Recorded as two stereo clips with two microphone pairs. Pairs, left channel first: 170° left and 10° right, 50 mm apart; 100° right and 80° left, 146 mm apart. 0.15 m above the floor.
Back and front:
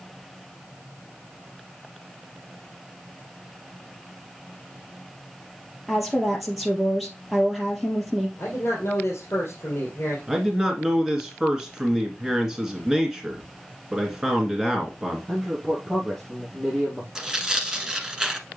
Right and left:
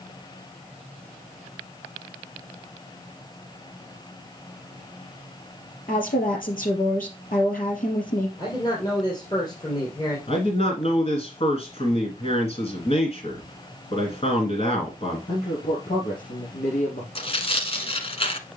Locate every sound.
5.9 s a woman speaking: 100° right, 3.5 m
8.4 s a man speaking: 160° right, 3 m
10.3 s a man speaking: 85° right, 2 m
15.3 s a man speaking: 100° right, 3.5 m
17.1 s tearing paper: 80° right, 1.2 m